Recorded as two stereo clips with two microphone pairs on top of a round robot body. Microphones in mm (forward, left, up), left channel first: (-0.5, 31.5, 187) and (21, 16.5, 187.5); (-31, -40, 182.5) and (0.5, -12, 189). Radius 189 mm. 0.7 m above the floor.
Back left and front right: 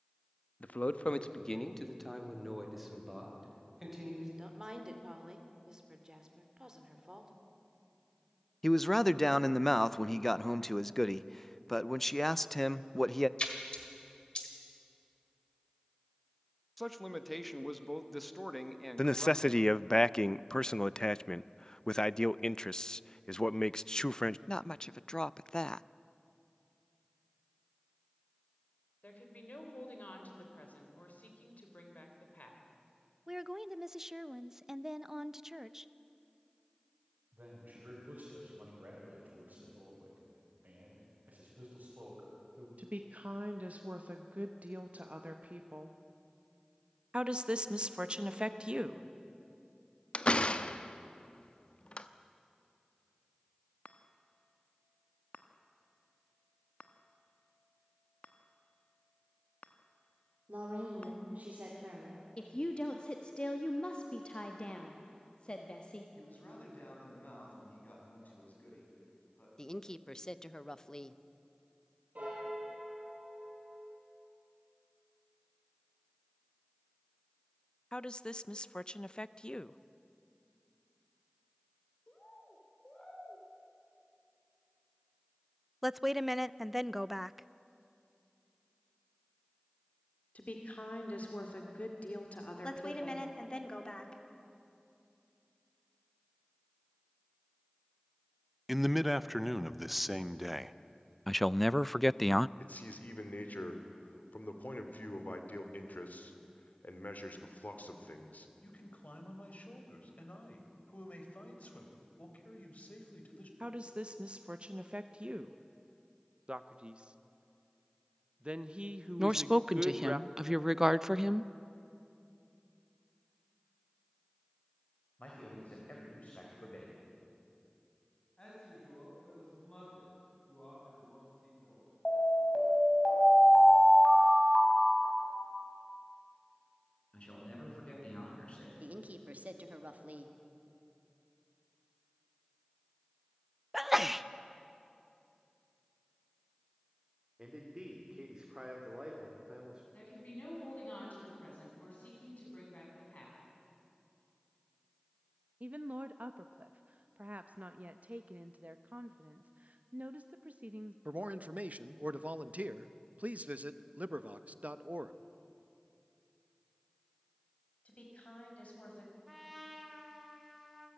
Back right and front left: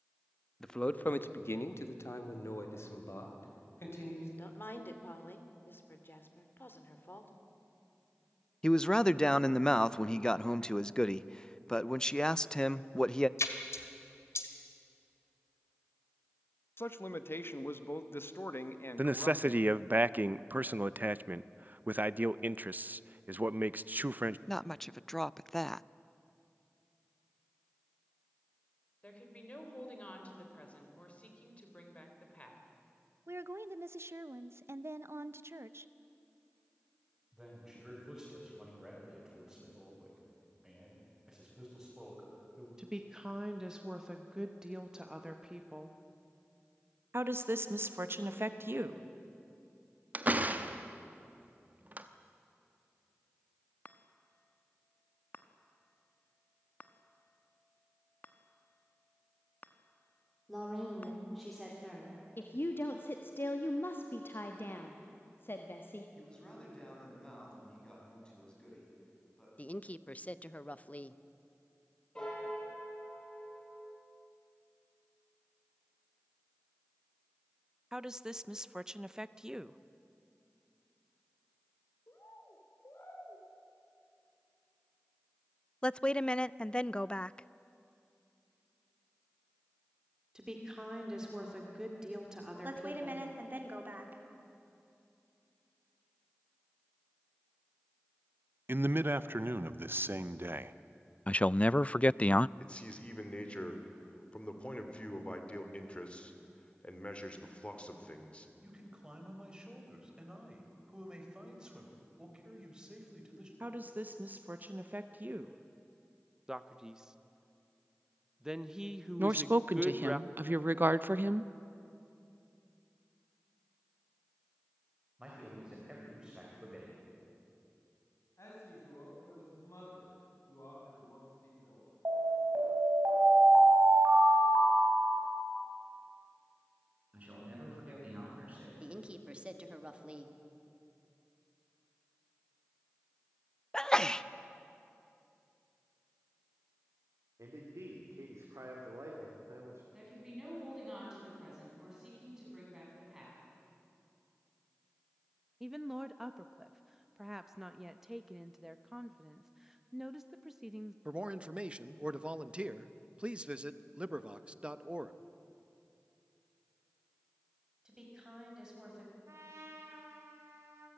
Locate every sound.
0.6 s a man speaking: 145° left, 1.3 m; by 4.3 s 110° right, 5.5 m
4.4 s a woman speaking: 100° right, 2.5 m
8.6 s a man speaking: 150° right, 0.8 m
13.4 s a splash: 160° right, 1.7 m
16.8 s a man speaking: 130° right, 1.5 m
19.0 s a man speaking: 90° left, 0.6 m
24.5 s a woman speaking: 165° left, 0.6 m
29.0 s a woman speaking: 160° left, 4 m
33.3 s a woman speaking: 40° left, 0.9 m
37.3 s a man speaking: 45° right, 5.5 m
42.8 s a woman speaking: 40° right, 1.3 m
47.1 s a woman speaking: 10° left, 1.5 m
50.1 s a door slam: 100° left, 1.0 m
53.9 s a chime: 175° left, 1.2 m
60.5 s a woman speaking: 55° right, 3.5 m
62.4 s a woman speaking: 165° right, 1.7 m
66.2 s a man speaking: 150° left, 7.5 m
69.6 s a woman speaking: 160° right, 1.0 m
72.2 s a piano: 70° right, 7.5 m
77.9 s a woman speaking: 125° left, 0.9 m
82.1 s a bird: 155° right, 3.5 m
85.8 s a woman speaking: 115° right, 0.6 m
90.3 s a woman speaking: 120° left, 2 m
92.6 s a woman speaking: 95° left, 3 m
98.7 s a man speaking: 55° left, 0.9 m
101.3 s a man speaking: 135° right, 0.5 m
102.6 s a man speaking: 160° left, 2.5 m
108.6 s a man speaking: 115° left, 4 m
113.6 s a woman speaking: 5° right, 1.1 m
116.5 s a man speaking: 40° right, 1.3 m
119.2 s a woman speaking: 30° left, 0.8 m
125.2 s a man speaking: 115° left, 4 m
128.4 s a man speaking: 150° right, 5.5 m
132.1 s an alarm: 80° left, 4.5 m
137.1 s a man speaking: 100° left, 9 m
138.8 s a woman speaking: 25° right, 2 m
143.7 s a sneeze: 110° right, 1.1 m
147.4 s a man speaking: 35° left, 3 m
149.9 s a woman speaking: 120° left, 9.5 m
155.6 s a woman speaking: 45° right, 0.8 m
161.1 s a man speaking: 30° right, 1.0 m
167.8 s a woman speaking: 115° left, 6 m
169.3 s a trumpet: 60° left, 3 m